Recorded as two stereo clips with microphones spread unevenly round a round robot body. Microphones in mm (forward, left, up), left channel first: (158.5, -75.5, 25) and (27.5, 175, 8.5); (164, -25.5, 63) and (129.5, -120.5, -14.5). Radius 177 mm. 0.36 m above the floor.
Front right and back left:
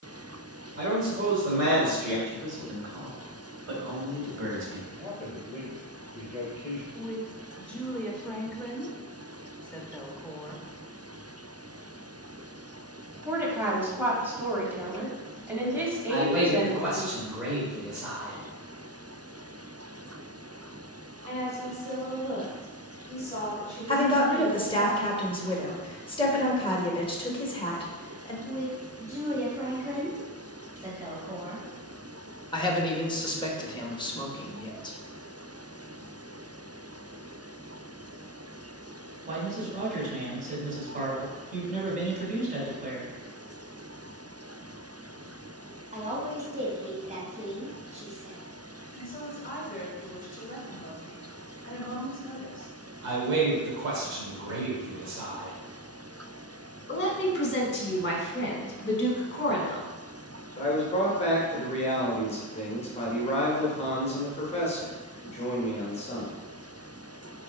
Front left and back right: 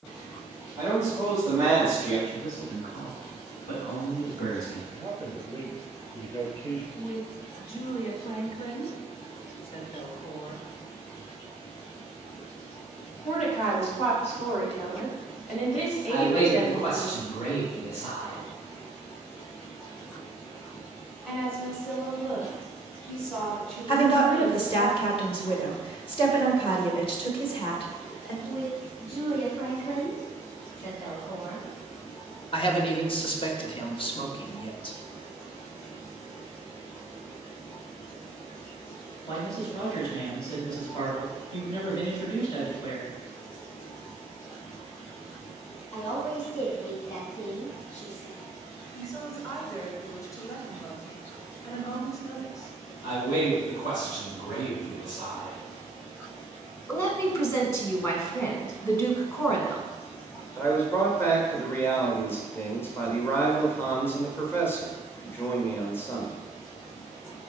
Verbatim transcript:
I don't suppose the man Yeah, it is what they call me, but only the birds get it. Happened to me. Did you have tea? With Julia Franklin, said Belcour. Mordecai was quite the storyteller, and in this I age weighed the and question gravely aside. And as Priscilla looked, he saw that she was Having got rid of the staff captain's widow, Stepan Arkadyevitch took his hat and with Julia Franklin, said Belcour. I haven't even suspected him of smoking yet. Why, Missus Rogers, ma'am, said Missus Barlow. You've never been introduced, I declare. I always did hate that thing, she said. And so was I very foolish to let him go, at a moment's notice. I waved the question gravely aside. Let me present to you my friend, the Duke Coronel. I was brought back to the realities of things by the arrival of Hans and the Professor, who joined me on the summit.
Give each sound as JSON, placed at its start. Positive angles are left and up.
{"t": 0.8, "sound": "a man speaking", "azimuth_deg": 105, "distance_m": 1.6}
{"t": 2.3, "sound": "a man speaking", "azimuth_deg": 90, "distance_m": 1.9}
{"t": 4.9, "sound": "a man speaking", "azimuth_deg": -135, "distance_m": 1.0}
{"t": 7.0, "sound": "a woman speaking", "azimuth_deg": 25, "distance_m": 0.8}
{"t": 13.2, "sound": "a woman speaking", "azimuth_deg": 35, "distance_m": 1.8}
{"t": 16.1, "sound": "a man speaking", "azimuth_deg": 35, "distance_m": 1.5}
{"t": 21.3, "sound": "a woman speaking", "azimuth_deg": -115, "distance_m": 1.3}
{"t": 23.9, "sound": "a woman speaking", "azimuth_deg": 5, "distance_m": 1.3}
{"t": 28.4, "sound": "a woman speaking", "azimuth_deg": 40, "distance_m": 1.5}
{"t": 32.5, "sound": "a man speaking", "azimuth_deg": 0, "distance_m": 0.9}
{"t": 39.3, "sound": "a man speaking", "azimuth_deg": 140, "distance_m": 1.2}
{"t": 45.9, "sound": "a woman speaking", "azimuth_deg": 55, "distance_m": 1.9}
{"t": 48.9, "sound": "a woman speaking", "azimuth_deg": -35, "distance_m": 1.2}
{"t": 53.0, "sound": "a man speaking", "azimuth_deg": 105, "distance_m": 1.3}
{"t": 56.9, "sound": "a woman speaking", "azimuth_deg": -25, "distance_m": 1.5}
{"t": 60.6, "sound": "a man speaking", "azimuth_deg": -90, "distance_m": 0.9}